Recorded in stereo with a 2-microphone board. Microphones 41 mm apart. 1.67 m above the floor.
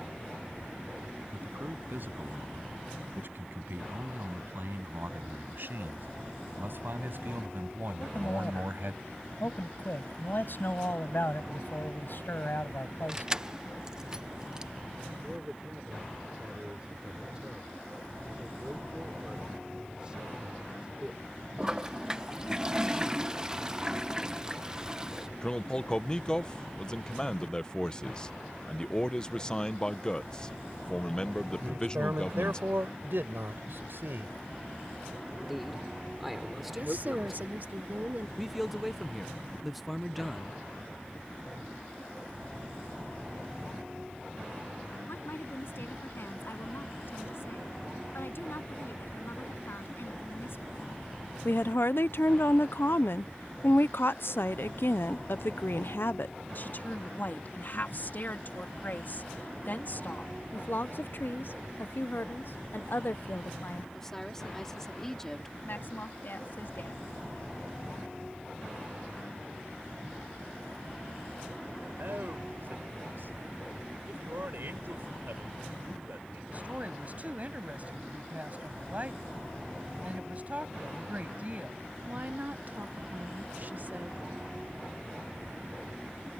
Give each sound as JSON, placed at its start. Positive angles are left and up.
{"t": 1.3, "sound": "a man speaking", "side_deg": -55}
{"t": 8.0, "sound": "a man speaking", "side_deg": 55}
{"t": 13.1, "sound": "keys jangling", "side_deg": -20}
{"t": 15.2, "sound": "a man speaking", "side_deg": -30}
{"t": 21.6, "sound": "a toilet flushing", "side_deg": -15}
{"t": 25.4, "sound": "a man speaking", "side_deg": 15}
{"t": 31.6, "sound": "a man speaking", "side_deg": -65}
{"t": 35.3, "sound": "a man speaking", "side_deg": -10}
{"t": 36.8, "sound": "a woman speaking", "side_deg": -45}
{"t": 38.4, "sound": "a man speaking", "side_deg": -5}
{"t": 45.1, "sound": "a woman speaking", "side_deg": 65}
{"t": 51.5, "sound": "a woman speaking", "side_deg": 70}
{"t": 56.5, "sound": "a woman speaking", "side_deg": 55}
{"t": 60.5, "sound": "a woman speaking", "side_deg": 60}
{"t": 63.9, "sound": "a woman speaking", "side_deg": 15}
{"t": 65.6, "sound": "a woman speaking", "side_deg": 60}
{"t": 72.0, "sound": "a man speaking", "side_deg": -65}
{"t": 76.5, "sound": "a woman speaking", "side_deg": -35}
{"t": 82.0, "sound": "a woman speaking", "side_deg": -50}